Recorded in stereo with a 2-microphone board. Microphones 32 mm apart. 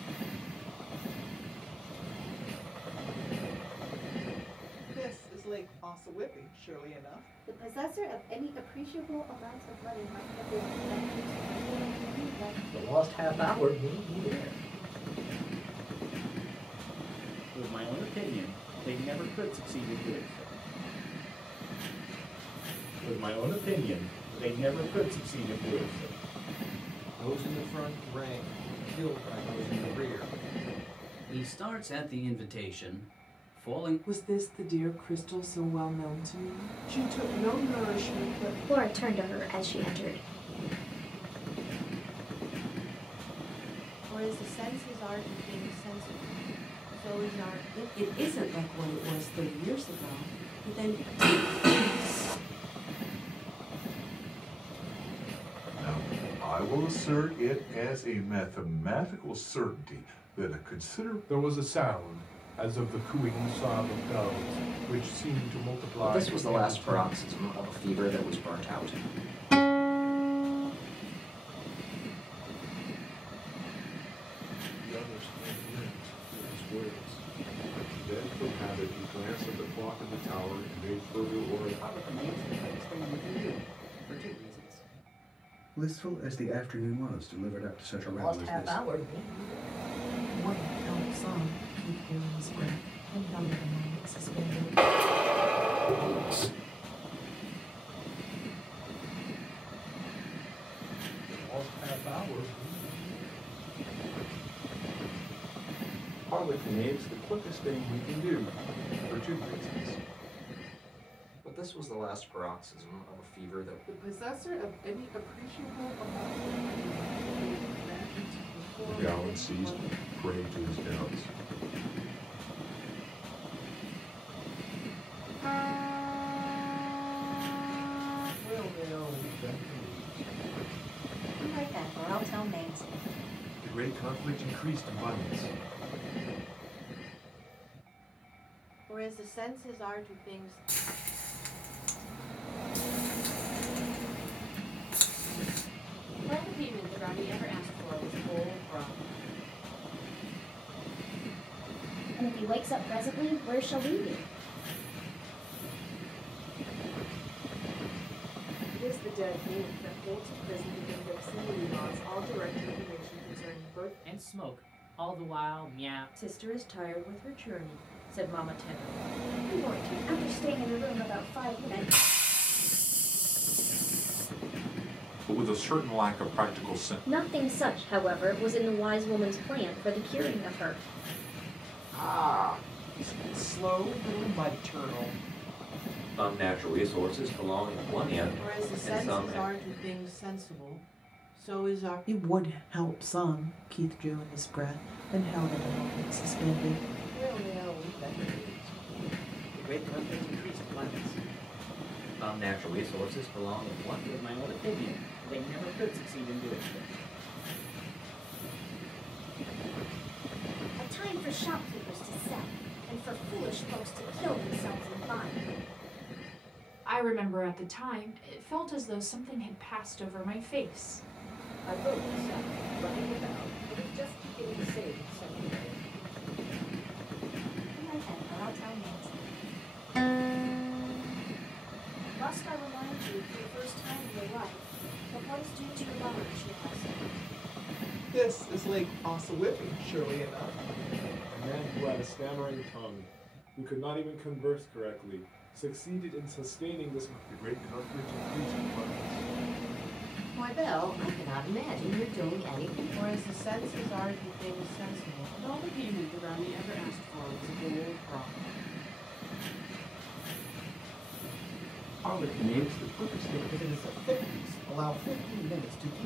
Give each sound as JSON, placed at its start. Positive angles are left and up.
{"t": 5.0, "sound": "a woman speaking", "side_deg": 30, "distance_m": 0.7}
{"t": 7.5, "sound": "a woman speaking", "side_deg": -35, "distance_m": 0.9}
{"t": 12.7, "sound": "a man speaking", "side_deg": 25, "distance_m": 1.3}
{"t": 17.6, "sound": "a man speaking", "side_deg": -25, "distance_m": 0.7}
{"t": 23.0, "sound": "a man speaking", "side_deg": 0, "distance_m": 1.6}
{"t": 27.2, "sound": "a man speaking", "side_deg": 35, "distance_m": 1.7}
{"t": 31.3, "sound": "a man speaking", "side_deg": 15, "distance_m": 0.9}
{"t": 34.1, "sound": "a woman speaking", "side_deg": 45, "distance_m": 1.5}
{"t": 36.9, "sound": "a woman speaking", "side_deg": 30, "distance_m": 1.8}
{"t": 38.7, "sound": "a woman speaking", "side_deg": 15, "distance_m": 1.0}
{"t": 44.1, "sound": "a woman speaking", "side_deg": 0, "distance_m": 0.6}
{"t": 48.0, "sound": "a woman speaking", "side_deg": 5, "distance_m": 1.0}
{"t": 51.2, "sound": "throat clearing", "side_deg": 5, "distance_m": 0.9}
{"t": 55.8, "sound": "a man speaking", "side_deg": 45, "distance_m": 1.4}
{"t": 61.3, "sound": "a man speaking", "side_deg": -40, "distance_m": 0.9}
{"t": 66.0, "sound": "a man speaking", "side_deg": -35, "distance_m": 0.8}
{"t": 69.5, "sound": "a guitar", "side_deg": 15, "distance_m": 1.2}
{"t": 74.8, "sound": "a man speaking", "side_deg": 30, "distance_m": 0.9}
{"t": 78.0, "sound": "a man speaking", "side_deg": -20, "distance_m": 1.3}
{"t": 81.8, "sound": "a man speaking", "side_deg": -15, "distance_m": 0.9}
{"t": 85.8, "sound": "a man speaking", "side_deg": -10, "distance_m": 0.9}
{"t": 88.0, "sound": "a man speaking", "side_deg": -10, "distance_m": 1.6}
{"t": 90.2, "sound": "a woman speaking", "side_deg": 15, "distance_m": 1.6}
{"t": 94.8, "sound": "a drill", "side_deg": -50, "distance_m": 0.9}
{"t": 101.3, "sound": "a man speaking", "side_deg": 40, "distance_m": 1.5}
{"t": 106.3, "sound": "a man speaking", "side_deg": 25, "distance_m": 1.2}
{"t": 111.4, "sound": "a man speaking", "side_deg": 20, "distance_m": 1.2}
{"t": 113.9, "sound": "a woman speaking", "side_deg": -15, "distance_m": 1.1}
{"t": 118.9, "sound": "a man speaking", "side_deg": -25, "distance_m": 1.2}
{"t": 125.4, "sound": "a trumpet", "side_deg": 0, "distance_m": 1.5}
{"t": 128.4, "sound": "a man speaking", "side_deg": -40, "distance_m": 1.2}
{"t": 131.4, "sound": "a woman speaking", "side_deg": -40, "distance_m": 1.1}
{"t": 133.6, "sound": "a man speaking", "side_deg": 15, "distance_m": 1.7}
{"t": 138.9, "sound": "a woman speaking", "side_deg": 30, "distance_m": 1.0}
{"t": 140.7, "sound": "frying", "side_deg": 55, "distance_m": 1.2}
{"t": 146.2, "sound": "a woman speaking", "side_deg": 30, "distance_m": 1.7}
{"t": 152.2, "sound": "a woman speaking", "side_deg": 30, "distance_m": 0.8}
{"t": 158.7, "sound": "a woman speaking", "side_deg": 35, "distance_m": 1.2}
{"t": 164.1, "sound": "a man speaking", "side_deg": -10, "distance_m": 0.7}
{"t": 166.2, "sound": "a woman speaking", "side_deg": 20, "distance_m": 0.8}
{"t": 170.1, "sound": "a woman speaking", "side_deg": 25, "distance_m": 1.3}
{"t": 171.9, "sound": "a hiss", "side_deg": -45, "distance_m": 0.7}
{"t": 175.3, "sound": "a man speaking", "side_deg": -15, "distance_m": 0.7}
{"t": 177.1, "sound": "a woman speaking", "side_deg": -25, "distance_m": 1.1}
{"t": 181.9, "sound": "a man speaking", "side_deg": -40, "distance_m": 0.9}
{"t": 183.3, "sound": "a woman speaking", "side_deg": -25, "distance_m": 0.8}
{"t": 186.2, "sound": "a man speaking", "side_deg": -20, "distance_m": 1.5}
{"t": 188.4, "sound": "a woman speaking", "side_deg": 15, "distance_m": 1.2}
{"t": 192.1, "sound": "a woman speaking", "side_deg": 30, "distance_m": 0.7}
{"t": 197.1, "sound": "a man speaking", "side_deg": 25, "distance_m": 1.4}
{"t": 199.6, "sound": "a man speaking", "side_deg": 20, "distance_m": 1.2}
{"t": 202.2, "sound": "a man speaking", "side_deg": 5, "distance_m": 1.5}
{"t": 204.1, "sound": "a man speaking", "side_deg": 0, "distance_m": 1.1}
{"t": 210.8, "sound": "a woman speaking", "side_deg": 15, "distance_m": 1.6}
{"t": 216.8, "sound": "a woman speaking", "side_deg": 15, "distance_m": 1.4}
{"t": 221.7, "sound": "a man speaking", "side_deg": 35, "distance_m": 1.5}
{"t": 227.8, "sound": "a woman speaking", "side_deg": -20, "distance_m": 1.8}
{"t": 229.9, "sound": "a guitar", "side_deg": 10, "distance_m": 0.5}
{"t": 232.1, "sound": "a woman speaking", "side_deg": 35, "distance_m": 1.6}
{"t": 238.1, "sound": "a woman speaking", "side_deg": -10, "distance_m": 1.0}
{"t": 241.3, "sound": "a man speaking", "side_deg": 15, "distance_m": 1.2}
{"t": 247.3, "sound": "a man speaking", "side_deg": -5, "distance_m": 1.3}
{"t": 250.4, "sound": "a woman speaking", "side_deg": 15, "distance_m": 0.9}
{"t": 252.9, "sound": "a woman speaking", "side_deg": 5, "distance_m": 1.6}
{"t": 255.4, "sound": "a woman speaking", "side_deg": 25, "distance_m": 0.7}
{"t": 262.0, "sound": "a man speaking", "side_deg": 35, "distance_m": 1.8}
{"t": 263.5, "sound": "a man speaking", "side_deg": 15, "distance_m": 1.7}